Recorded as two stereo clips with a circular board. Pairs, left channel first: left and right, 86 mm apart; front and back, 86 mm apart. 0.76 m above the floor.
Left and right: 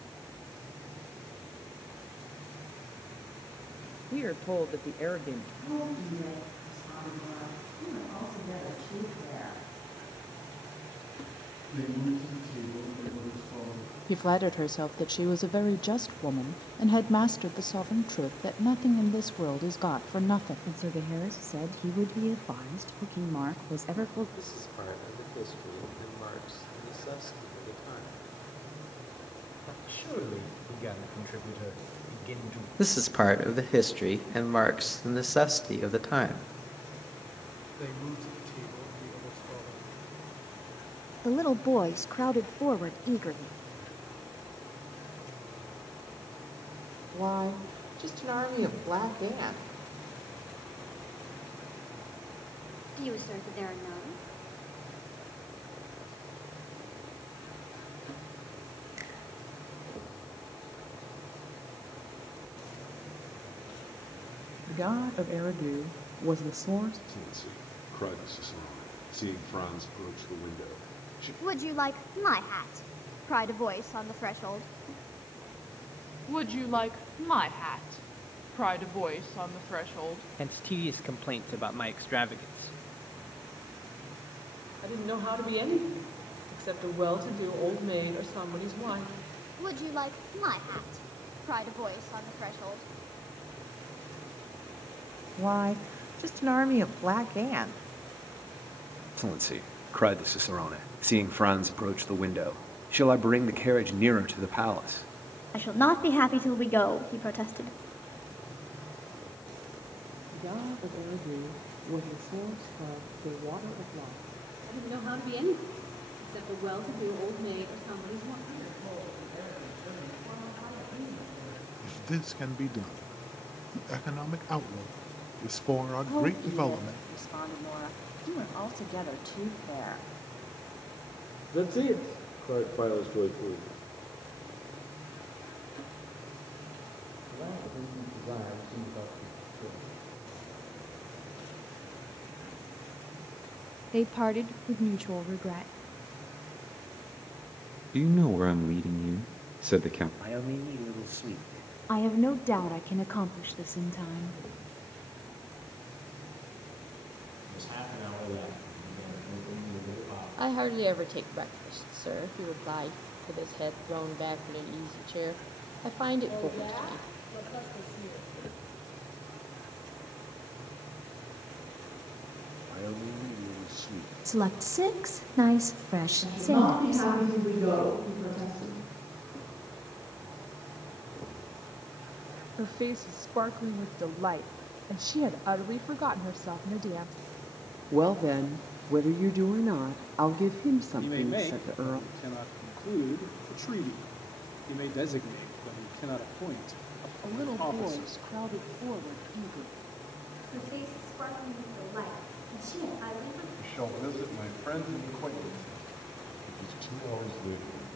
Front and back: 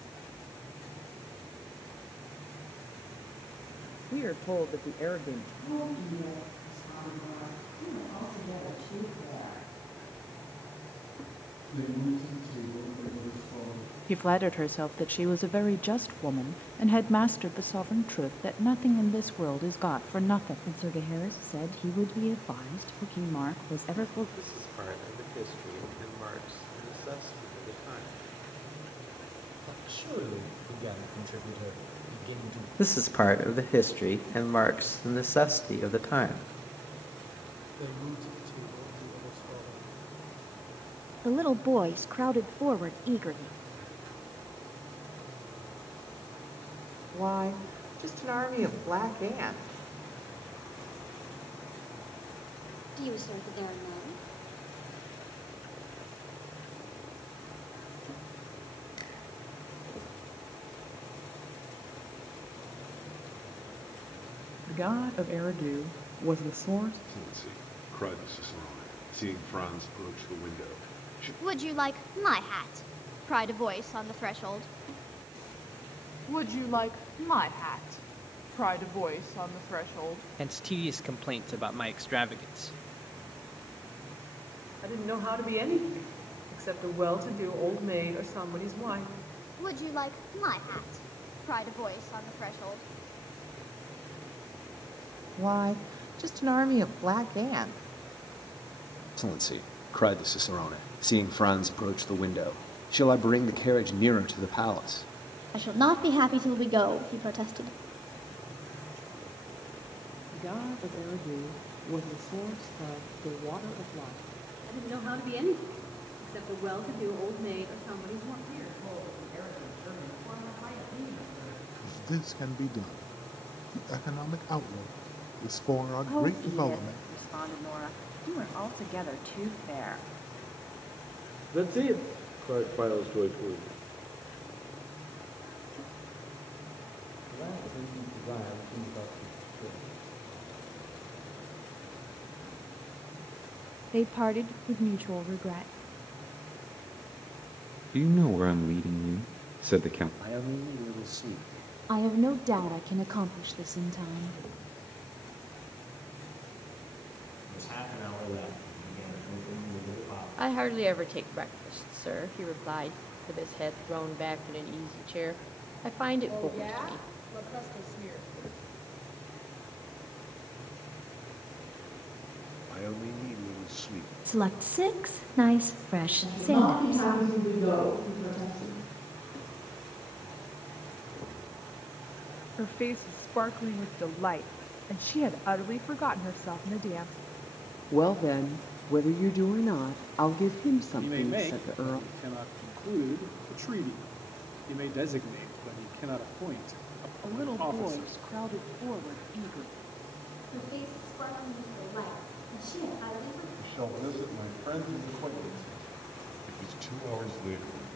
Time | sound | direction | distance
4.1 | a woman speaking | 30° left | 0.6 m
5.6 | a woman speaking | 5° right | 9 m
11.7 | a man speaking | 10° right | 6.5 m
14.1 | a woman speaking | 70° left | 0.7 m
20.7 | a woman speaking | 55° right | 0.8 m
24.4 | a man speaking | 110° left | 2.5 m
29.7 | a man speaking | 160° left | 3.5 m
32.8 | a man speaking | straight ahead | 1.0 m
37.8 | a man speaking | 170° left | 3 m
41.2 | a woman speaking | 125° left | 0.6 m
47.1 | a woman speaking | 120° right | 2.5 m
52.9 | a woman speaking | 20° left | 1.8 m
59.0 | a finger snap | 35° right | 3 m
64.7 | a woman speaking | 125° right | 1.5 m
67.1 | a man speaking | 70° left | 1.5 m
71.4 | a woman speaking | 85° left | 0.5 m
76.3 | a woman speaking | 25° left | 1.0 m
80.4 | a man speaking | 105° left | 0.6 m
84.8 | a woman speaking | 120° right | 3 m
89.6 | a woman speaking | 50° right | 0.9 m
95.4 | a woman speaking | 150° right | 0.8 m
99.2 | a man speaking | 25° right | 0.8 m
105.5 | a woman speaking | 155° left | 1.5 m
110.3 | a woman speaking | 90° right | 1.3 m
114.7 | a woman speaking | 115° right | 2.5 m
118.5 | a woman speaking | 105° right | 6 m
121.8 | a man speaking | 10° left | 0.7 m
126.1 | a woman speaking | 70° left | 1.7 m
131.5 | a man speaking | 110° left | 1.7 m
137.3 | a man speaking | 55° right | 3.5 m
143.9 | a woman speaking | 155° right | 0.6 m
147.9 | a man speaking | 140° right | 0.7 m
150.2 | a man speaking | 150° right | 1.7 m
151.9 | a woman speaking | 150° left | 0.9 m
157.5 | a man speaking | 65° right | 8 m
160.4 | a woman speaking | 105° right | 0.9 m
166.3 | a woman speaking | 90° left | 4 m
172.7 | a man speaking | 85° right | 1.4 m
174.2 | a woman speaking | 115° right | 1.2 m
176.2 | a woman speaking | 35° right | 9.5 m
182.6 | a woman speaking | 65° right | 0.8 m
187.9 | a woman speaking | 45° right | 0.8 m
191.0 | a man speaking | 130° left | 1.8 m
197.2 | a woman speaking | 115° right | 1.6 m
200.5 | a woman speaking | 35° right | 8.5 m
203.6 | a man speaking | 165° left | 5 m
206.5 | a man speaking | 95° left | 4 m